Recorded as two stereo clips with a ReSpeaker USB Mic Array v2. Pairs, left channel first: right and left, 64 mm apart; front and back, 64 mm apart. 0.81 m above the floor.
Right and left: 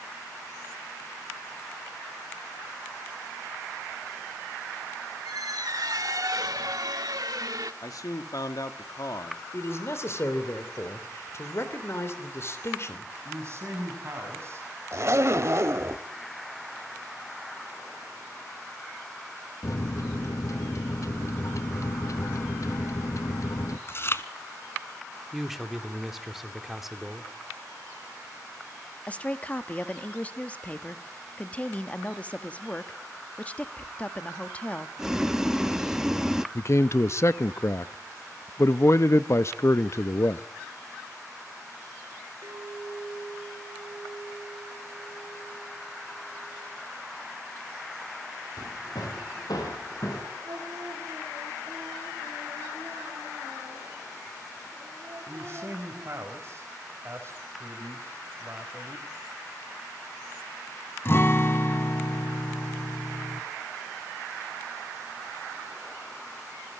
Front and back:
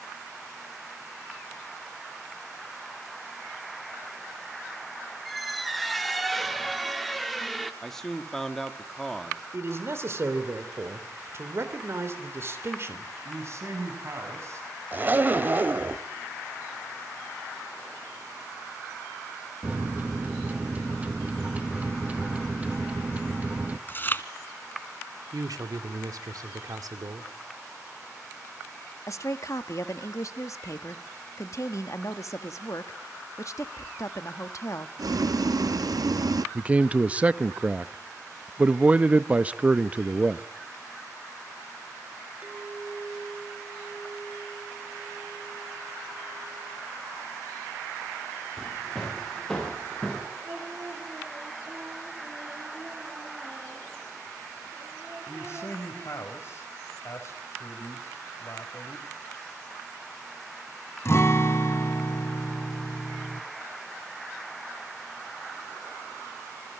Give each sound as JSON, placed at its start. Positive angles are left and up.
{"t": 5.2, "sound": "a squeak", "azimuth_deg": 90, "distance_m": 1.6}
{"t": 7.8, "sound": "a man speaking", "azimuth_deg": -85, "distance_m": 1.6}
{"t": 9.5, "sound": "a man speaking", "azimuth_deg": -135, "distance_m": 3.0}
{"t": 13.2, "sound": "a man speaking", "azimuth_deg": 135, "distance_m": 5.5}
{"t": 14.9, "sound": "a zipper", "azimuth_deg": 125, "distance_m": 1.0}
{"t": 19.6, "sound": "a microwave", "azimuth_deg": -115, "distance_m": 0.6}
{"t": 23.9, "sound": "chewing", "azimuth_deg": -50, "distance_m": 1.1}
{"t": 25.3, "sound": "a man speaking", "azimuth_deg": 175, "distance_m": 2.0}
{"t": 29.1, "sound": "a woman speaking", "azimuth_deg": -25, "distance_m": 1.2}
{"t": 35.0, "sound": "boiling", "azimuth_deg": 170, "distance_m": 0.6}
{"t": 36.5, "sound": "a man speaking", "azimuth_deg": -120, "distance_m": 0.5}
{"t": 42.4, "sound": "a clink", "azimuth_deg": 110, "distance_m": 8.0}
{"t": 48.6, "sound": "footsteps", "azimuth_deg": -85, "distance_m": 8.5}
{"t": 50.4, "sound": "singing", "azimuth_deg": 140, "distance_m": 8.5}
{"t": 55.3, "sound": "a man speaking", "azimuth_deg": 35, "distance_m": 3.5}
{"t": 61.0, "sound": "a guitar", "azimuth_deg": -40, "distance_m": 1.3}